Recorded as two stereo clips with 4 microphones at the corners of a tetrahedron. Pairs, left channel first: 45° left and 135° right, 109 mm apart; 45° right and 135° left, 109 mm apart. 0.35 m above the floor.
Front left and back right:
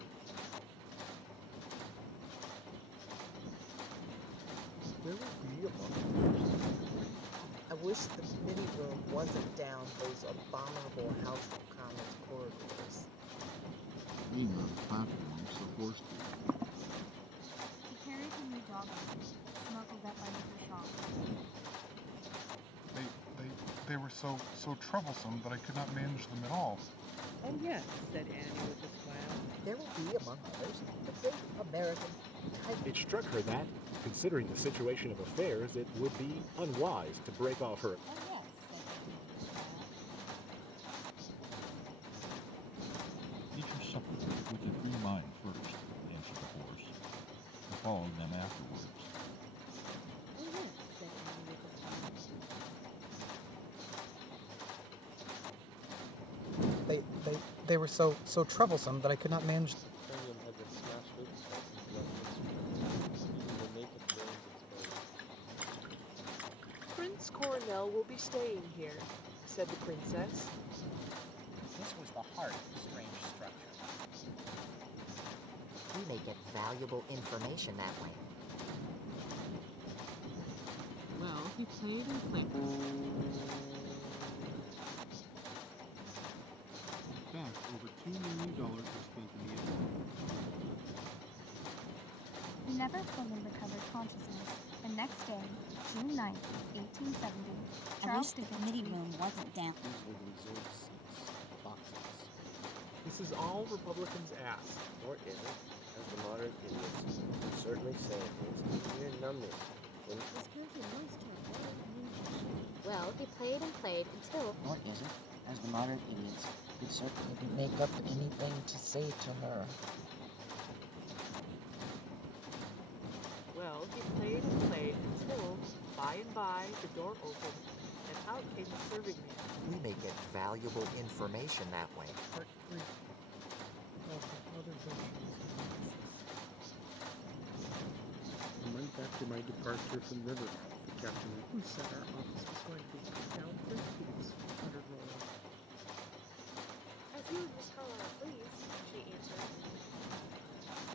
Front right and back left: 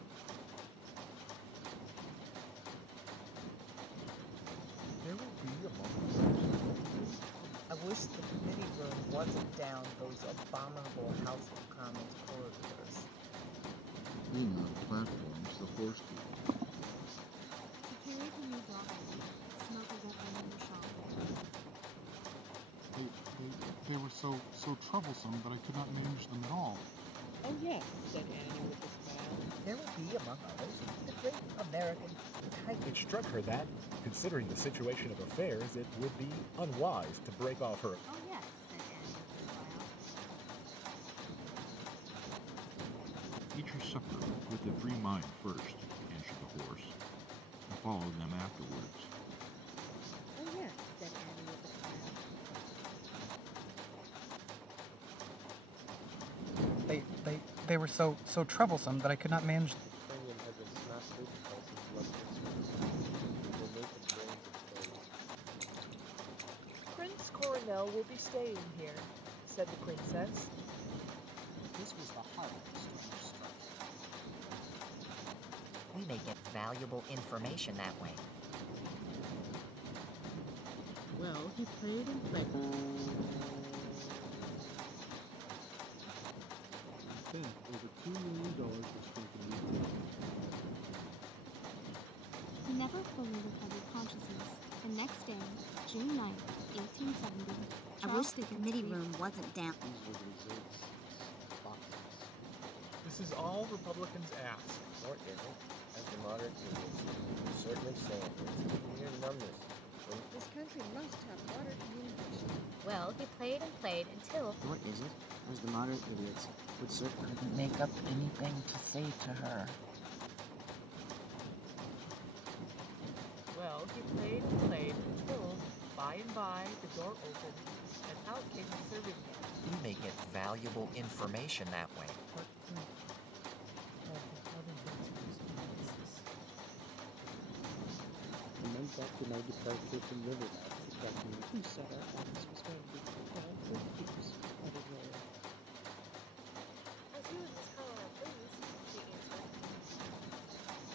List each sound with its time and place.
5.0 s a man speaking: 140° right; by 7.6 s 40° right
7.7 s a woman speaking: 175° right
14.3 s a man speaking: 95° right
16.1 s footsteps: 155° left
17.9 s a woman speaking: 150° left
22.9 s a man speaking: 125° left
27.4 s a woman speaking: 60° right
29.6 s a man speaking: 175° right
32.9 s a man speaking: 80° right
38.1 s a woman speaking: 160° right
43.5 s a man speaking: 50° left
50.4 s a woman speaking: 115° right
56.9 s a man speaking: 150° right
59.9 s a man speaking: 85° left
64.1 s a splash: 150° left
66.9 s a woman speaking: 110° left
71.8 s a man speaking: 145° left
75.9 s a man speaking: 125° right
81.2 s a woman speaking: 90° right
82.5 s a guitar: straight ahead
87.1 s a man speaking: 135° left
92.7 s a woman speaking: 20° right
98.0 s a woman speaking: 130° right
99.8 s a man speaking: 5° right
103.0 s a man speaking: 105° right
105.0 s a man speaking: 175° left
110.3 s a woman speaking: 135° right
112.8 s a woman speaking: 55° left
114.6 s a man speaking: 175° right
117.2 s a woman speaking: 155° right
123.5 s a woman speaking: 85° left
129.7 s a man speaking: 135° right
132.3 s a man speaking: 160° left
138.6 s a man speaking: 120° left
141.5 s a woman speaking: 165° left
147.1 s a woman speaking: 10° right